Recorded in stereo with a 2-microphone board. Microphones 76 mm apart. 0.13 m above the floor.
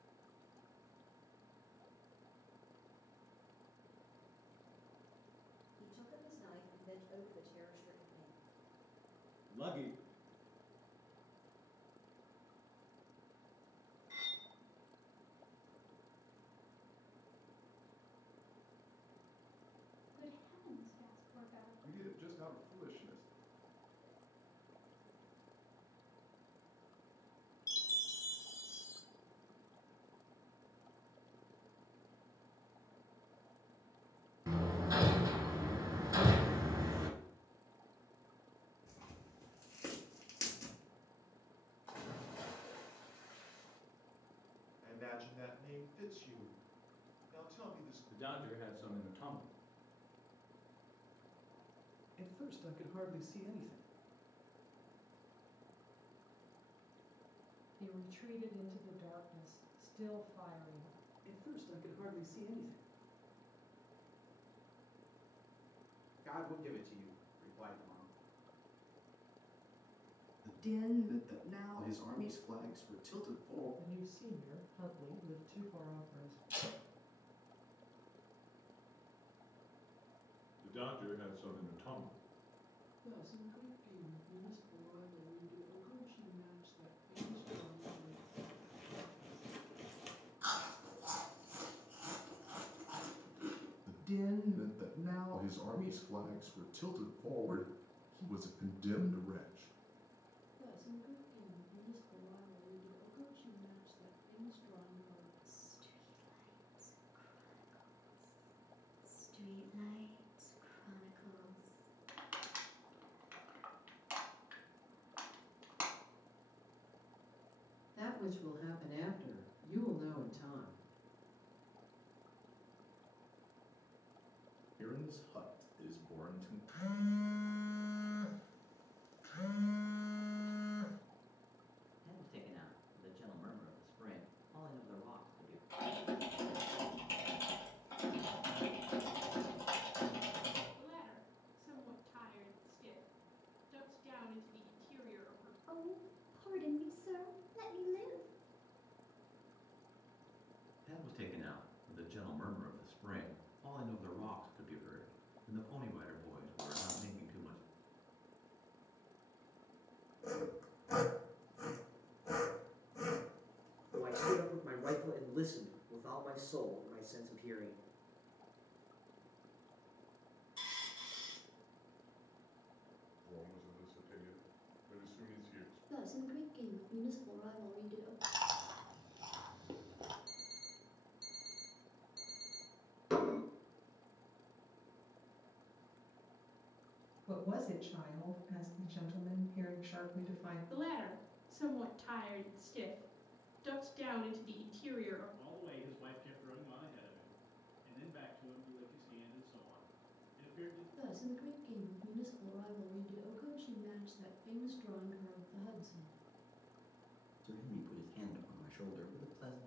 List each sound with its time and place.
5.8 s a woman speaking: 25° left (ahead or behind), 1.4 m; by 8.3 s 55° left (ahead or behind), 2 m
9.5 s a man speaking: 20° right (ahead or behind), 1.4 m
14.1 s cutlery clinking: 35° right (ahead or behind), 0.8 m
20.1 s a woman speaking: 50° left (ahead or behind), 1.8 m
21.8 s a man speaking: 30° right (ahead or behind), 1.2 m
27.7 s a chime: 40° left (ahead or behind), 0.6 m
34.5 s hammering: 45° right (ahead or behind), 0.7 m
38.9 s tearing paper: 40° left (ahead or behind), 1.4 m
41.9 s a splash: 25° left (ahead or behind), 1.4 m
44.8 s a man speaking: 10° left (ahead or behind), 2 m
48.1 s a man speaking: 30° left (ahead or behind), 1.4 m
52.2 s a man speaking: centre (ahead or behind), 1.1 m
57.8 s a woman speaking: 15° right (ahead or behind), 1.1 m
61.2 s a man speaking: 40° left (ahead or behind), 2.0 m
66.2 s a man speaking: 20° left (ahead or behind), 1.8 m
70.4 s a man speaking: centre (ahead or behind), 1.7 m
73.8 s a woman speaking: 20° right (ahead or behind), 1.1 m
76.5 s tape being pulled: 25° right (ahead or behind), 1.5 m
80.6 s a man speaking: 15° left (ahead or behind), 1.3 m
83.0 s a woman speaking: 35° left (ahead or behind), 1.7 m
87.2 s a rattle: centre (ahead or behind), 1.1 m
90.4 s chewing: 20° right (ahead or behind), 1.2 m
93.9 s a man speaking: 20° right (ahead or behind), 1.1 m
100.6 s a woman speaking: 40° left (ahead or behind), 2.5 m
105.5 s whispering: 10° right (ahead or behind), 1.2 m
112.1 s crushing: 20° right (ahead or behind), 1.2 m
118.0 s a woman speaking: 50° left (ahead or behind), 2.5 m
124.8 s a man speaking: 20° left (ahead or behind), 1.4 m
126.7 s a phone buzzing: 35° left (ahead or behind), 0.5 m
132.0 s a man speaking: centre (ahead or behind), 1.1 m
135.7 s typing on a keyboard: 40° left (ahead or behind), 1.5 m
140.8 s a woman speaking: 15° right (ahead or behind), 1.6 m
145.7 s a woman speaking: 15° left (ahead or behind), 1.1 m
150.8 s a man speaking: centre (ahead or behind), 1.6 m
156.6 s a dropped coin: 15° left (ahead or behind), 1.4 m
160.2 s sawing: 45° left (ahead or behind), 1.2 m
163.9 s a man speaking: 30° right (ahead or behind), 1.5 m
170.6 s a dropped coin: 80° left, 1.9 m
173.2 s a man speaking: 5° right (ahead or behind), 1.6 m
175.9 s a woman speaking: 15° left (ahead or behind), 1.3 m
178.2 s chewing: 70° right (ahead or behind), 0.5 m
180.3 s an alarm clock: 5° right (ahead or behind), 0.5 m
183.1 s dishes clattering: centre (ahead or behind), 0.8 m
187.3 s a woman speaking: 5° left (ahead or behind), 1.7 m
190.7 s a woman speaking: centre (ahead or behind), 1.6 m
195.4 s a man speaking: 20° left (ahead or behind), 1.6 m
201.0 s a woman speaking: 15° right (ahead or behind), 1.6 m
207.4 s a man speaking: 20° left (ahead or behind), 1.4 m